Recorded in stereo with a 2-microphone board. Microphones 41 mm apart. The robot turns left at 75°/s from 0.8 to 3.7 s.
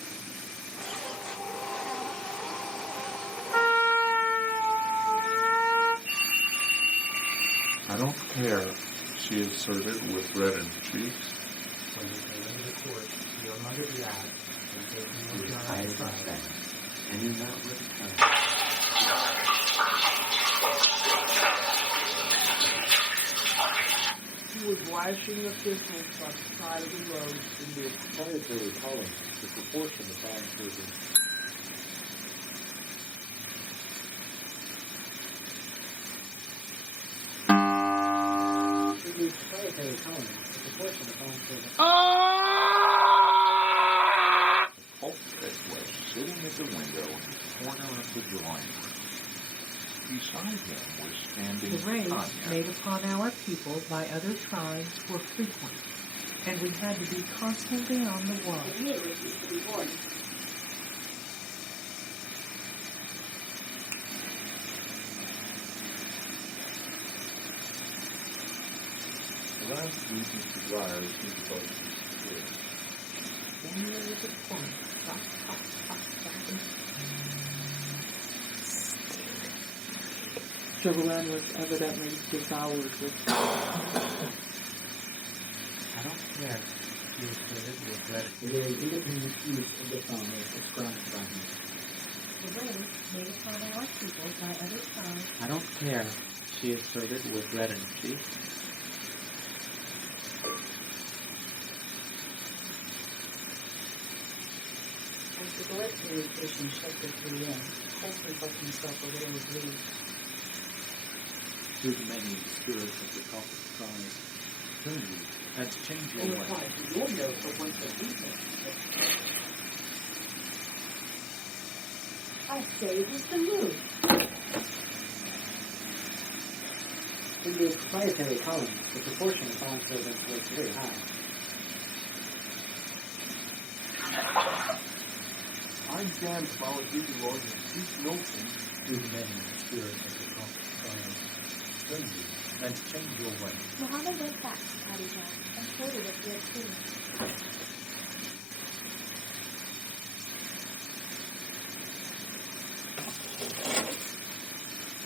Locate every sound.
3.5 s a trumpet: 45° left (ahead or behind), 1.6 m; by 6.0 s 60° left (ahead or behind), 1.6 m
6.0 s a phone ringing: 40° right (ahead or behind), 1.2 m
7.9 s a man speaking: 15° left (ahead or behind), 0.9 m
11.9 s a man speaking: 60° right (ahead or behind), 2 m
15.3 s a man speaking: 15° right (ahead or behind), 2 m
18.2 s dripping: 20° left (ahead or behind), 1.6 m
24.5 s a woman speaking: 35° left (ahead or behind), 1.1 m
27.6 s a man speaking: 60° left (ahead or behind), 1.4 m
31.1 s a bell: 40° left (ahead or behind), 0.7 m
37.5 s a guitar: 30° left (ahead or behind), 0.9 m
39.0 s a man speaking: 35° right (ahead or behind), 1.1 m
41.8 s a scream: 30° right (ahead or behind), 0.5 m
44.8 s a man speaking: 25° right (ahead or behind), 0.7 m
51.7 s a woman speaking: 10° right (ahead or behind), 0.8 m
58.5 s a woman speaking: 55° right (ahead or behind), 1.8 m
63.9 s a finger snap: 60° right (ahead or behind), 0.5 m
69.6 s a man speaking: 50° right (ahead or behind), 1.7 m
73.6 s a woman speaking: 45° left (ahead or behind), 1.2 m
76.7 s a phone buzzing: 10° left (ahead or behind), 1.8 m
78.6 s whispering: centre (ahead or behind), 0.5 m
80.8 s a woman speaking: 50° right (ahead or behind), 0.6 m
83.3 s a cough: 5° left (ahead or behind), 0.9 m
85.9 s a man speaking: 50° right (ahead or behind), 0.9 m
88.4 s a man speaking: 25° right (ahead or behind), 1.7 m
92.4 s a woman speaking: 10° right (ahead or behind), 0.9 m
95.4 s a man speaking: 20° right (ahead or behind), 0.5 m
100.4 s a cowbell: 50° right (ahead or behind), 0.8 m
105.4 s a woman speaking: 5° left (ahead or behind), 1.8 m
111.8 s a man speaking: 15° left (ahead or behind), 0.7 m
116.2 s a woman speaking: 30° right (ahead or behind), 1.8 m
118.9 s a rattle: 35° right (ahead or behind), 0.6 m
122.5 s a woman speaking: 30° right (ahead or behind), 2 m
124.0 s tearing paper: 30° right (ahead or behind), 1.0 m
127.4 s a man speaking: 50° left (ahead or behind), 1.4 m
133.9 s a splash: 25° right (ahead or behind), 1.1 m
135.9 s a man speaking: centre (ahead or behind), 1.1 m
138.8 s a man speaking: 5° left (ahead or behind), 1.4 m
143.8 s a woman speaking: 15° left (ahead or behind), 0.6 m
147.1 s tearing paper: 50° right (ahead or behind), 1.1 m
153.0 s scissors: 15° right (ahead or behind), 2.0 m